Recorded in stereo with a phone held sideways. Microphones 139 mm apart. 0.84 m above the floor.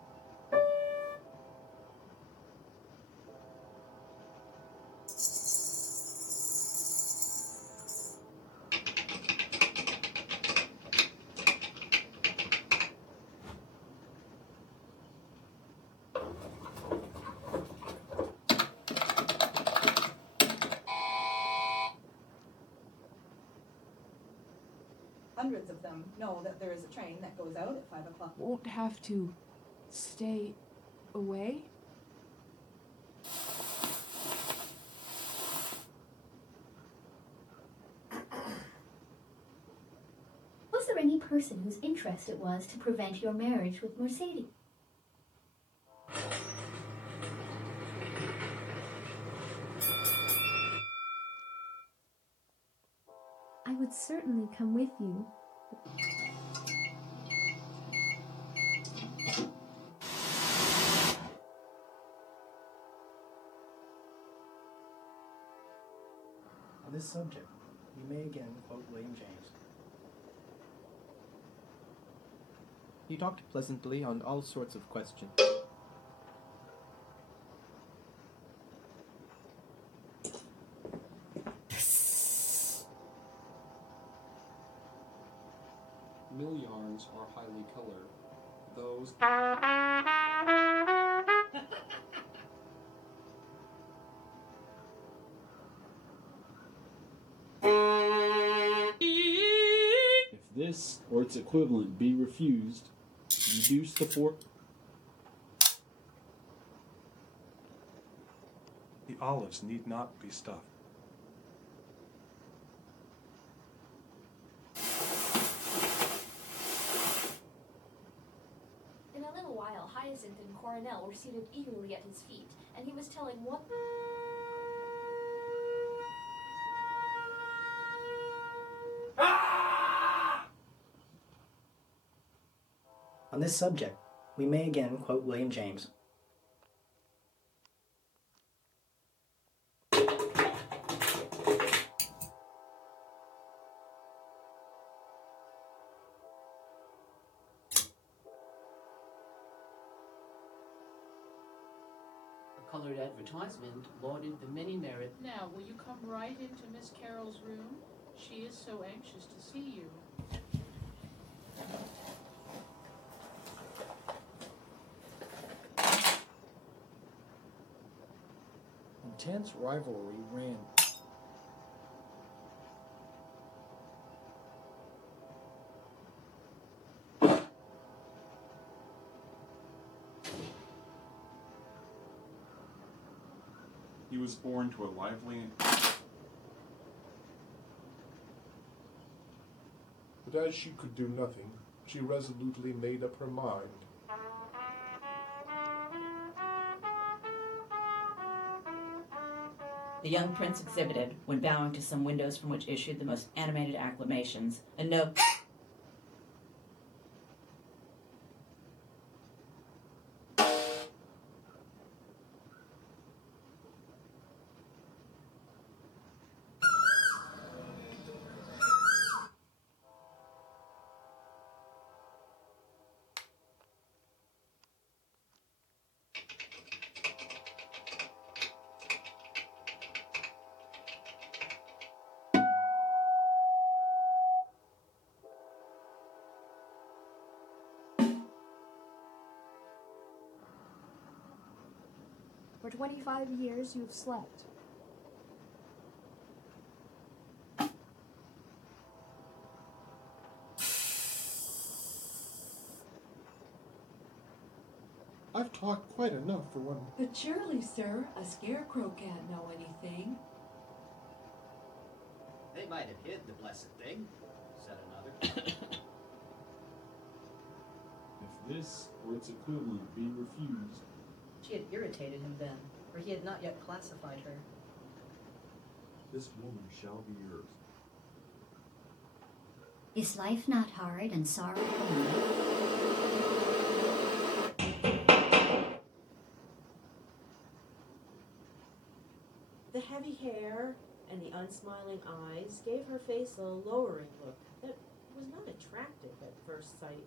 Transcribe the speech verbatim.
Hundreds of them know that there is a train that goes out at five o'clock. Won't have to stay away? Was there any person whose interest it was to prevent your marriage with Mercedes? I would certainly come with you. On this subject, you may again quote William James. He talked pleasantly on all sorts of questions. Mill yarns are highly colored. Those if this or its equivalent be refused, reduce the for The olives need not be stuffed. Hyacinth and Coronel were seated eagerly at his feet, and he was telling what... Ah! On this subject, we may again quote William James. Colored advertisement lauded the many merit. Now, will you come right into Miss Carroll's room? She is so anxious to see you. Intense rivalry ran. He was born to a lively... But as she could do nothing, she resolutely made up her mind. The young prince exhibited, when bowing to some windows from which issued the most animated acclamations, and no... For twenty-five years you've slept. I've talked quite enough for one. But surely, sir, a scarecrow can't know anything. They might have hid the blessed thing, said another. If this or its equivalent be refused. She had irritated him then, for he had not yet classified her. This woman shall be yours. Is life not hard and sorrow only? The heavy hair and the unsmiling eyes gave her face a lowering look that was not attractive at first sight.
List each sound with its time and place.
0.5 s a piano: 10° right (ahead or behind), 3.5 m
5.1 s a rattle: 20° right (ahead or behind), 2 m
8.7 s typing on a keyboard: 25° right (ahead or behind), 2.5 m
13.4 s a whoosh: 5° left (ahead or behind), 1.9 m
16.1 s breathing: 5° left (ahead or behind), 2.5 m
18.5 s typing on a keyboard: 40° left (ahead or behind), 0.5 m
20.9 s a buzzer: 20° right (ahead or behind), 2.5 m
25.4 s a woman speaking: centre (ahead or behind), 3.5 m
28.4 s a woman speaking: 5° left (ahead or behind), 0.5 m
33.2 s a whoosh: 40° right (ahead or behind), 0.6 m
38.1 s throat clearing: 10° right (ahead or behind), 4 m
40.7 s a woman speaking: 15° left (ahead or behind), 2 m
46.1 s a squeak: 10° right (ahead or behind), 0.5 m
49.8 s a bell: 15° left (ahead or behind), 3 m
53.6 s a woman speaking: 20° right (ahead or behind), 0.6 m
55.9 s a microwave: 40° left (ahead or behind), 1.1 m
60.0 s a whoosh: 20° left (ahead or behind), 2 m
66.8 s a man speaking: 20° right (ahead or behind), 2 m
73.1 s a man speaking: 40° left (ahead or behind), 0.5 m
75.4 s a cowbell: 5° right (ahead or behind), 0.7 m
80.2 s footsteps: 15° left (ahead or behind), 1.6 m; by 81.6 s 20° left (ahead or behind), 1.0 m
81.7 s a hiss: 65° right (ahead or behind), 0.9 m
86.3 s a man speaking: 45° right (ahead or behind), 1.5 m
89.2 s a trumpet: 5° left (ahead or behind), 0.6 m
91.5 s laughter: 65° right (ahead or behind), 1.0 m
97.6 s a violin: 55° right (ahead or behind), 1.1 m
99.0 s singing: 30° right (ahead or behind), 0.6 m
100.3 s a man speaking: 50° right (ahead or behind), 0.5 m
103.3 s a camera shutter: 35° right (ahead or behind), 0.6 m
109.1 s a man speaking: 5° right (ahead or behind), 0.6 m
114.8 s a whoosh: 15° right (ahead or behind), 3 m
119.1 s a woman speaking: 15° left (ahead or behind), 2 m
123.7 s a flute: 20° right (ahead or behind), 1.7 m
129.2 s a scream: 15° left (ahead or behind), 3 m
133.3 s a man speaking: centre (ahead or behind), 1.1 m
139.9 s a rattle: 20° right (ahead or behind), 1.8 m
142.0 s scissors: 25° left (ahead or behind), 2 m
147.7 s scissors: 15° left (ahead or behind), 1.7 m
152.6 s a woman speaking: 10° left (ahead or behind), 3 m
155.2 s a woman speaking: centre (ahead or behind), 3.5 m
160.2 s footsteps: 45° right (ahead or behind), 1.3 m; by 165.7 s 15° right (ahead or behind), 3.5 m
165.8 s a pop: 15° left (ahead or behind), 2.5 m
169.0 s a man speaking: 30° right (ahead or behind), 0.7 m
170.8 s breaking glass: 5° left (ahead or behind), 1.4 m
177.2 s a thud: 50° left (ahead or behind), 1.0 m
180.2 s an explosion: 5° right (ahead or behind), 2.5 m
184.1 s a man speaking: 15° right (ahead or behind), 1.1 m
185.6 s a pop: 10° left (ahead or behind), 3.5 m
190.3 s a man speaking: 40° left (ahead or behind), 1.1 m
194.1 s a trumpet: 40° right (ahead or behind), 1.3 m
200.0 s a woman speaking: 50° left (ahead or behind), 1.1 m
205.2 s a gasp: 20° right (ahead or behind), 1.2 m
210.4 s a snare drum: 25° left (ahead or behind), 2.5 m
216.6 s a bird: 35° left (ahead or behind), 0.5 m
223.2 s a finger snap: 50° right (ahead or behind), 0.5 m
226.1 s typing on a keyboard: centre (ahead or behind), 3.5 m
232.3 s a guitar: 80° right, 0.7 m
238.0 s a snare drum: 10° right (ahead or behind), 1.6 m
242.6 s a woman speaking: 20° left (ahead or behind), 0.6 m
247.6 s a splash: 10° right (ahead or behind), 1.4 m
250.6 s a hiss: 40° right (ahead or behind), 1.4 m
255.3 s a man speaking: 60° right (ahead or behind), 0.8 m
257.0 s a woman speaking: 45° left (ahead or behind), 1.2 m
262.5 s a man speaking: 10° left (ahead or behind), 2 m
265.2 s a cough: 50° left (ahead or behind), 0.7 m
268.2 s a man speaking: 25° right (ahead or behind), 2 m
271.4 s a man speaking: 10° right (ahead or behind), 3 m
276.1 s a man speaking: 15° left (ahead or behind), 3 m
279.9 s a woman speaking: 10° right (ahead or behind), 1.4 m
281.6 s boiling: 35° right (ahead or behind), 1.1 m
284.6 s hammering: 50° right (ahead or behind), 0.6 m
289.7 s a woman speaking: 35° right (ahead or behind), 1.2 m